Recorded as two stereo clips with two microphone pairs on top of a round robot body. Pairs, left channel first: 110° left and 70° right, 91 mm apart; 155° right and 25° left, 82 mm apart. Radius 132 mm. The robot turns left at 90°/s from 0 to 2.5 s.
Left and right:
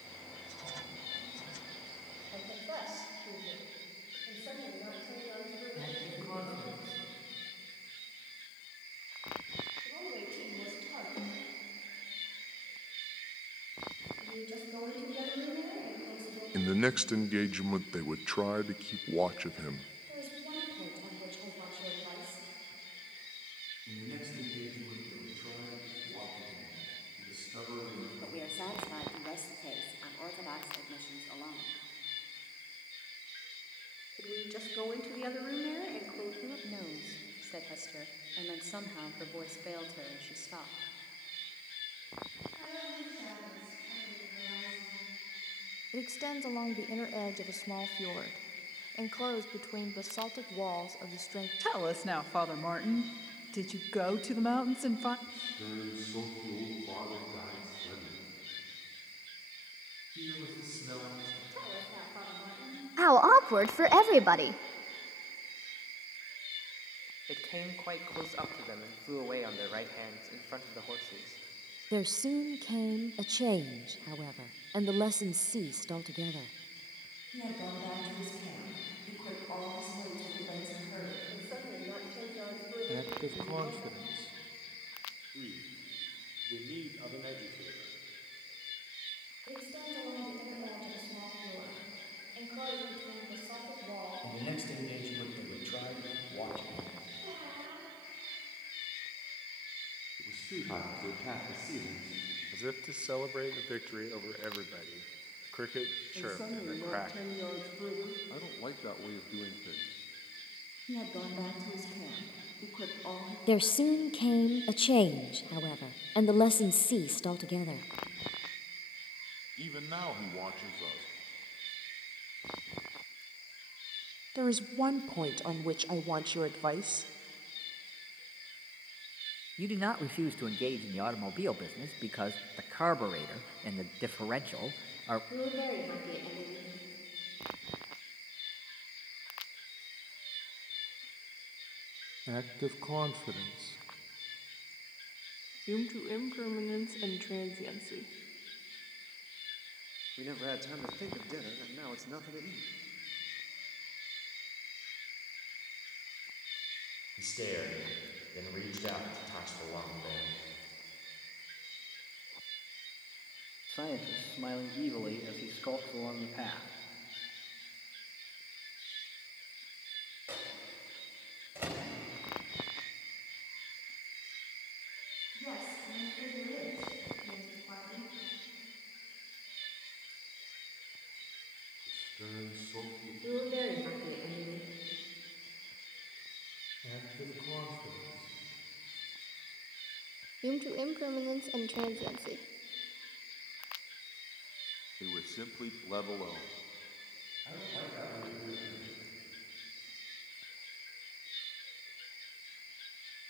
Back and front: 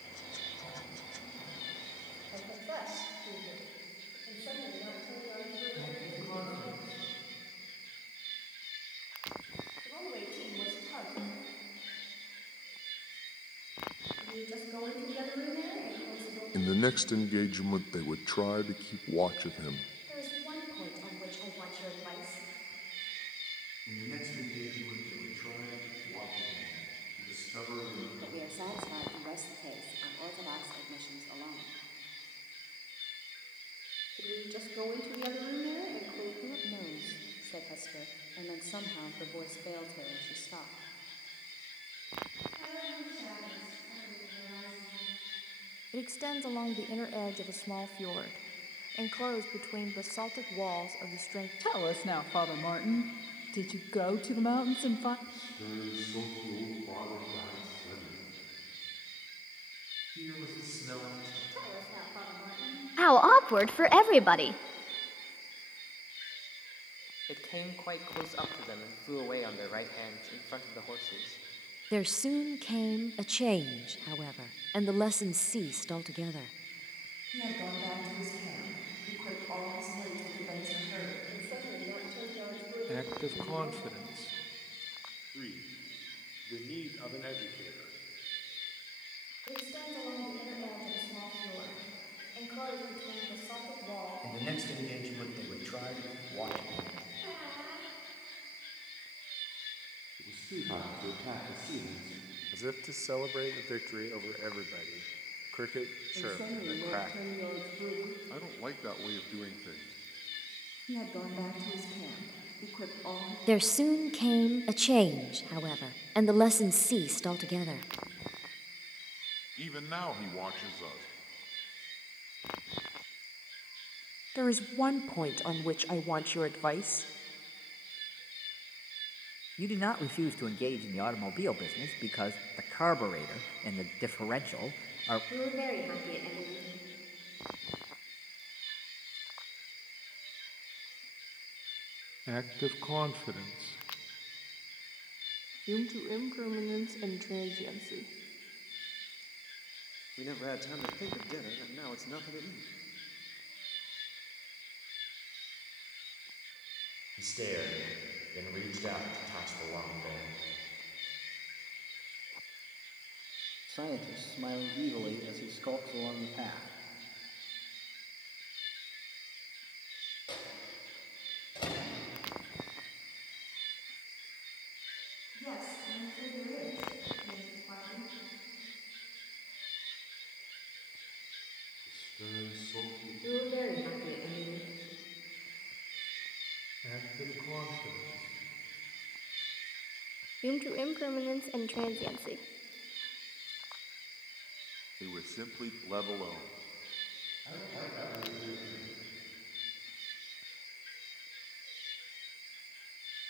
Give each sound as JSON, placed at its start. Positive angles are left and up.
{"t": 2.3, "sound": "a woman speaking", "azimuth_deg": 0, "distance_m": 4.0}
{"t": 4.3, "sound": "a woman speaking", "azimuth_deg": 160, "distance_m": 5.0}
{"t": 5.8, "sound": "a man speaking", "azimuth_deg": -165, "distance_m": 7.5}
{"t": 9.8, "sound": "a woman speaking", "azimuth_deg": -80, "distance_m": 6.0}
{"t": 11.2, "sound": "a snare drum", "azimuth_deg": 140, "distance_m": 1.8}
{"t": 14.2, "sound": "a woman speaking", "azimuth_deg": -40, "distance_m": 6.0}
{"t": 16.5, "sound": "a man speaking", "azimuth_deg": -155, "distance_m": 0.5}
{"t": 20.1, "sound": "a woman speaking", "azimuth_deg": -75, "distance_m": 5.0}
{"t": 23.9, "sound": "a man speaking", "azimuth_deg": -30, "distance_m": 7.0}
{"t": 28.2, "sound": "a woman speaking", "azimuth_deg": 40, "distance_m": 2.5}
{"t": 34.2, "sound": "a woman speaking", "azimuth_deg": 25, "distance_m": 3.0}
{"t": 36.4, "sound": "a woman speaking", "azimuth_deg": -150, "distance_m": 2.0}
{"t": 42.5, "sound": "a woman speaking", "azimuth_deg": 40, "distance_m": 7.5}
{"t": 45.9, "sound": "a woman speaking", "azimuth_deg": 155, "distance_m": 1.1}
{"t": 51.6, "sound": "a woman speaking", "azimuth_deg": -165, "distance_m": 0.9}
{"t": 55.3, "sound": "a man speaking", "azimuth_deg": 175, "distance_m": 3.5}
{"t": 60.1, "sound": "a man speaking", "azimuth_deg": -25, "distance_m": 9.5}
{"t": 61.5, "sound": "a woman speaking", "azimuth_deg": -20, "distance_m": 3.5}
{"t": 63.0, "sound": "a woman speaking", "azimuth_deg": -100, "distance_m": 0.6}
{"t": 67.3, "sound": "a man speaking", "azimuth_deg": -120, "distance_m": 1.7}
{"t": 71.9, "sound": "a woman speaking", "azimuth_deg": -60, "distance_m": 0.6}
{"t": 77.3, "sound": "a woman speaking", "azimuth_deg": 80, "distance_m": 6.5}
{"t": 81.3, "sound": "a woman speaking", "azimuth_deg": 10, "distance_m": 5.0}
{"t": 82.9, "sound": "a man speaking", "azimuth_deg": -70, "distance_m": 1.2}
{"t": 85.3, "sound": "a man speaking", "azimuth_deg": -80, "distance_m": 2.5}
{"t": 89.5, "sound": "a woman speaking", "azimuth_deg": -90, "distance_m": 4.5}
{"t": 94.2, "sound": "a man speaking", "azimuth_deg": 120, "distance_m": 4.0}
{"t": 97.2, "sound": "a squeak", "azimuth_deg": -45, "distance_m": 8.0}
{"t": 100.2, "sound": "a man speaking", "azimuth_deg": 25, "distance_m": 2.0}
{"t": 102.5, "sound": "a man speaking", "azimuth_deg": 5, "distance_m": 1.0}
{"t": 106.2, "sound": "a woman speaking", "azimuth_deg": 25, "distance_m": 1.8}
{"t": 108.3, "sound": "a man speaking", "azimuth_deg": 120, "distance_m": 1.1}
{"t": 110.9, "sound": "a woman speaking", "azimuth_deg": 160, "distance_m": 2.0}
{"t": 113.5, "sound": "a woman speaking", "azimuth_deg": 115, "distance_m": 0.6}
{"t": 119.6, "sound": "a man speaking", "azimuth_deg": -75, "distance_m": 1.1}
{"t": 124.3, "sound": "a woman speaking", "azimuth_deg": -95, "distance_m": 0.7}
{"t": 129.6, "sound": "a man speaking", "azimuth_deg": -130, "distance_m": 0.8}
{"t": 135.3, "sound": "a woman speaking", "azimuth_deg": 140, "distance_m": 3.5}
{"t": 142.3, "sound": "a man speaking", "azimuth_deg": -50, "distance_m": 0.9}
{"t": 145.7, "sound": "a woman speaking", "azimuth_deg": 55, "distance_m": 1.2}
{"t": 150.2, "sound": "a man speaking", "azimuth_deg": -120, "distance_m": 1.6}
{"t": 157.2, "sound": "a man speaking", "azimuth_deg": 65, "distance_m": 4.0}
{"t": 163.7, "sound": "a man speaking", "azimuth_deg": 40, "distance_m": 1.9}
{"t": 170.3, "sound": "a microwave", "azimuth_deg": -140, "distance_m": 4.5}
{"t": 175.3, "sound": "a woman speaking", "azimuth_deg": 160, "distance_m": 8.5}
{"t": 181.9, "sound": "a man speaking", "azimuth_deg": -140, "distance_m": 3.5}
{"t": 183.2, "sound": "a woman speaking", "azimuth_deg": -120, "distance_m": 3.0}
{"t": 186.8, "sound": "a man speaking", "azimuth_deg": 125, "distance_m": 3.5}
{"t": 190.4, "sound": "a woman speaking", "azimuth_deg": -95, "distance_m": 0.8}
{"t": 195.0, "sound": "a man speaking", "azimuth_deg": 70, "distance_m": 1.1}
{"t": 197.4, "sound": "a man speaking", "azimuth_deg": -10, "distance_m": 6.5}